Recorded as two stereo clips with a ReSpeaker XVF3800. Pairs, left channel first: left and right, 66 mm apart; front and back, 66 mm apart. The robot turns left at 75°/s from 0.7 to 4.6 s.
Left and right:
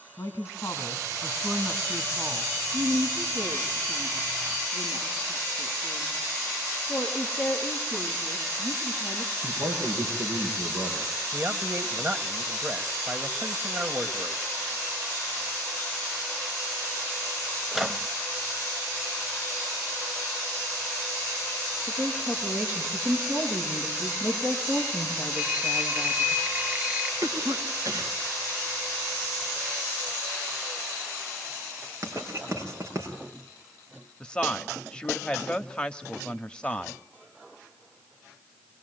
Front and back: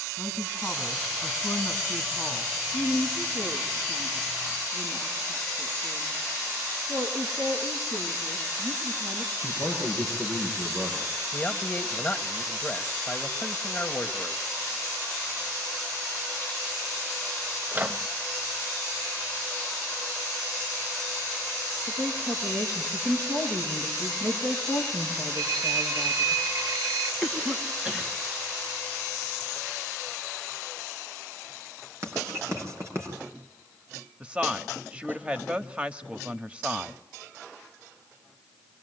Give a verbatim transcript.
like his father, are swung up to his ball. You need to hear it, Sandy, remarked Cuthbert grimly. For if there is danger, you can tell it. He slightly disbelieves your brother. We obviate monotony in dress by replenishing our wardrobe. The great corporations who control these industries make their fortunes by this style of advertising. Besides, she would have had both high schools on her side.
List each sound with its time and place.
0.2 s a woman speaking: 70° left, 2.5 m; by 2.5 s 65° right, 2.5 m
2.7 s a woman speaking: 25° right, 5.5 m; by 9.3 s 165° right, 5.5 m
9.4 s a man speaking: 140° right, 7 m
11.3 s a man speaking: 65° right, 1.2 m
17.7 s a microwave: 170° right, 0.7 m
21.9 s a woman speaking: 155° right, 6 m
25.4 s a phone ringing: 155° right, 3.5 m
27.2 s a cough: 110° right, 2.5 m
32.0 s writing: 135° right, 5 m
34.2 s a woman speaking: 140° left, 0.9 m